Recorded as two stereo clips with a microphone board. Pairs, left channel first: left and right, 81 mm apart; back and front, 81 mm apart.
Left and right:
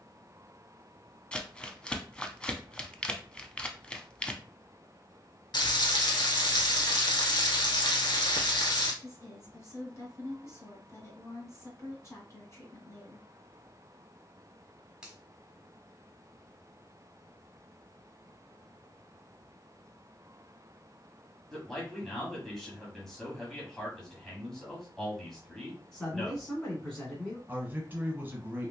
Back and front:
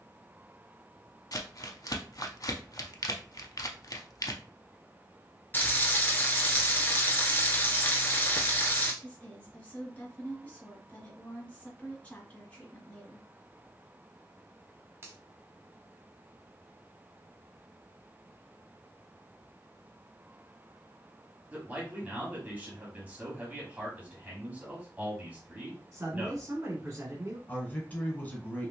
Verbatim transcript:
This is of so definite a sort that it warrants separate chapter treatment later. Is it likely now that they should have been so heavy at heart as to hang themselves, all these three? Suddenly, no. Somebody presented me. Our victory was a great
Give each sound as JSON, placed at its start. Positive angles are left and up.
{"t": 1.3, "sound": "crumpling", "azimuth_deg": 165, "distance_m": 0.5}
{"t": 5.5, "sound": "frying", "azimuth_deg": 115, "distance_m": 0.9}
{"t": 9.0, "sound": "a woman speaking", "azimuth_deg": 120, "distance_m": 1.6}
{"t": 15.0, "sound": "a finger snap", "azimuth_deg": -20, "distance_m": 1.1}
{"t": 21.5, "sound": "a man speaking", "azimuth_deg": 20, "distance_m": 1.3}
{"t": 25.9, "sound": "a man speaking", "azimuth_deg": 10, "distance_m": 1.5}
{"t": 27.5, "sound": "a man speaking", "azimuth_deg": -135, "distance_m": 1.3}